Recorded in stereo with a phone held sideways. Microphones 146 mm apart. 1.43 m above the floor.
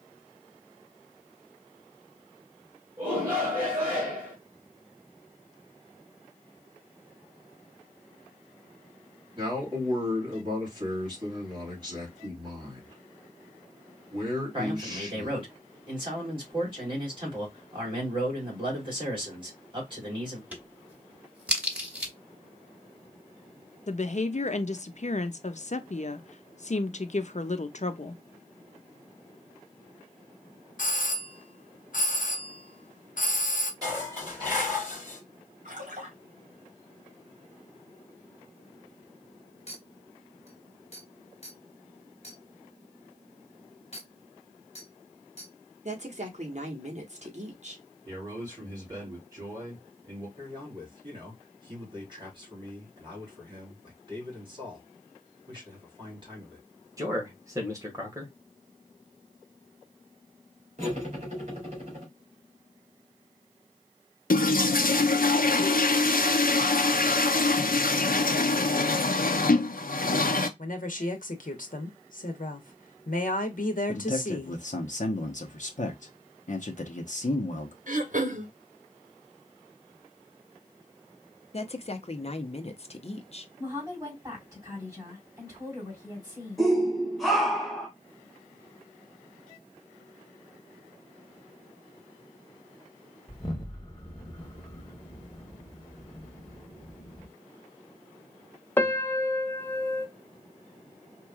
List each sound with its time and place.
3.0 s a shout: 35° right (ahead or behind), 2 m
9.4 s a man speaking: 35° right (ahead or behind), 3 m
14.5 s a man speaking: 35° right (ahead or behind), 3 m
20.5 s a crack: 10° right (ahead or behind), 1.1 m
23.9 s a woman speaking: 55° left (ahead or behind), 0.6 m
30.8 s a doorbell: 65° left (ahead or behind), 0.6 m
33.8 s dishes clattering: 25° right (ahead or behind), 3.5 m
35.6 s a splash: 60° right (ahead or behind), 2.5 m
39.7 s a clink: 45° left (ahead or behind), 1.9 m
45.9 s a woman speaking: 55° right (ahead or behind), 1.3 m
48.0 s a man speaking: 25° right (ahead or behind), 3.5 m
50.4 s a man speaking: 35° right (ahead or behind), 3 m
57.0 s a man speaking: 25° right (ahead or behind), 1.7 m
60.8 s cutlery clinking: 55° right (ahead or behind), 2.5 m
64.3 s a toilet flushing: 80° left, 0.5 m
70.6 s a woman speaking: 65° left (ahead or behind), 1.0 m
73.9 s a man speaking: 60° left (ahead or behind), 0.7 m
77.9 s throat clearing: 65° right (ahead or behind), 0.9 m
81.5 s a woman speaking: 45° left (ahead or behind), 0.7 m
83.6 s a woman speaking: 25° right (ahead or behind), 3.5 m
86.6 s a shout: centre (ahead or behind), 1.7 m
93.3 s an explosion: 25° left (ahead or behind), 1.3 m
98.8 s a piano: 15° left (ahead or behind), 0.6 m